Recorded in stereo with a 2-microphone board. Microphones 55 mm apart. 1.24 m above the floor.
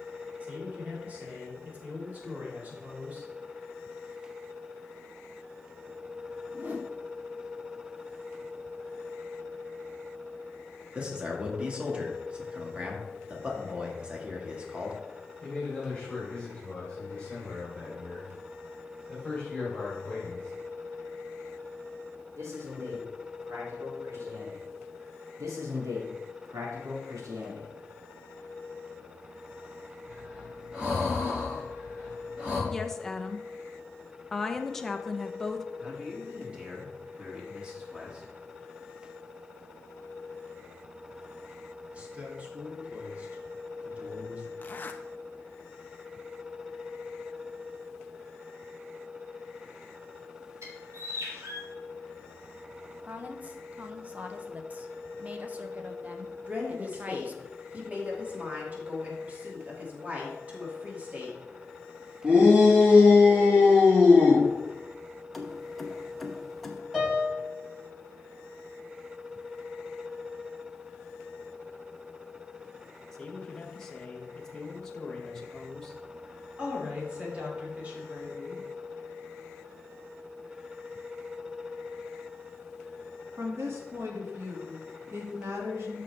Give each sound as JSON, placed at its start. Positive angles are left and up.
{"t": 0.4, "sound": "a man speaking", "side_deg": -30, "distance_m": 3.5}
{"t": 6.5, "sound": "a whoosh", "side_deg": -30, "distance_m": 1.5}
{"t": 10.9, "sound": "a man speaking", "side_deg": -20, "distance_m": 1.9}
{"t": 15.4, "sound": "a man speaking", "side_deg": 15, "distance_m": 3.5}
{"t": 22.3, "sound": "a man speaking", "side_deg": -60, "distance_m": 4.0}
{"t": 25.4, "sound": "a man speaking", "side_deg": -85, "distance_m": 3.0}
{"t": 30.1, "sound": "breathing", "side_deg": -20, "distance_m": 4.5}
{"t": 32.7, "sound": "a woman speaking", "side_deg": 5, "distance_m": 0.7}
{"t": 35.8, "sound": "a man speaking", "side_deg": -15, "distance_m": 2.5}
{"t": 41.9, "sound": "a man speaking", "side_deg": -25, "distance_m": 2.5}
{"t": 44.6, "sound": "a zipper", "side_deg": 35, "distance_m": 0.7}
{"t": 50.6, "sound": "a bird", "side_deg": -65, "distance_m": 2.0}
{"t": 53.1, "sound": "a woman speaking", "side_deg": -30, "distance_m": 1.1}
{"t": 56.5, "sound": "a woman speaking", "side_deg": -30, "distance_m": 2.5}
{"t": 62.2, "sound": "a shout", "side_deg": -20, "distance_m": 3.0}
{"t": 65.3, "sound": "keys jangling", "side_deg": 0, "distance_m": 1.0}
{"t": 66.9, "sound": "a piano", "side_deg": -10, "distance_m": 4.5}
{"t": 73.1, "sound": "a man speaking", "side_deg": 10, "distance_m": 1.2}
{"t": 76.6, "sound": "a woman speaking", "side_deg": -25, "distance_m": 3.0}
{"t": 83.4, "sound": "a woman speaking", "side_deg": -65, "distance_m": 2.5}